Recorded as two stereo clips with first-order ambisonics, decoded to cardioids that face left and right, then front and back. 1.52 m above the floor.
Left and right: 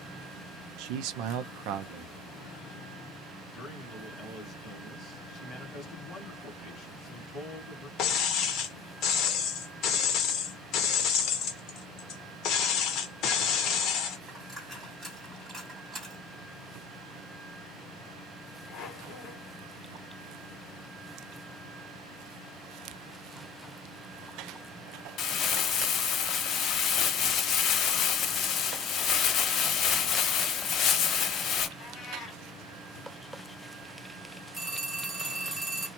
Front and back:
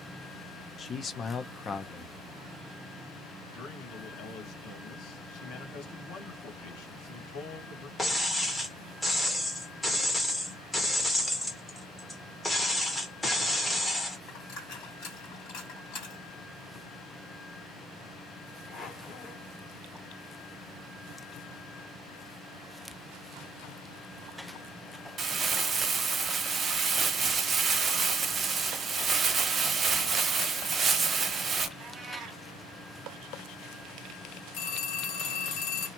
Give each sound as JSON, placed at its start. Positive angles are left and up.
{"t": 0.8, "sound": "a man speaking", "azimuth_deg": -65, "distance_m": 0.5}
{"t": 3.5, "sound": "a man speaking", "azimuth_deg": 25, "distance_m": 1.4}
{"t": 8.0, "sound": "breaking glass", "azimuth_deg": 80, "distance_m": 0.8}
{"t": 14.3, "sound": "a dropped coin", "azimuth_deg": -10, "distance_m": 2.0}
{"t": 18.7, "sound": "a squeak", "azimuth_deg": 65, "distance_m": 0.9}
{"t": 25.2, "sound": "crumpling", "azimuth_deg": 120, "distance_m": 0.5}
{"t": 31.8, "sound": "a cat meowing", "azimuth_deg": 140, "distance_m": 0.9}
{"t": 34.5, "sound": "a phone ringing", "azimuth_deg": -10, "distance_m": 1.2}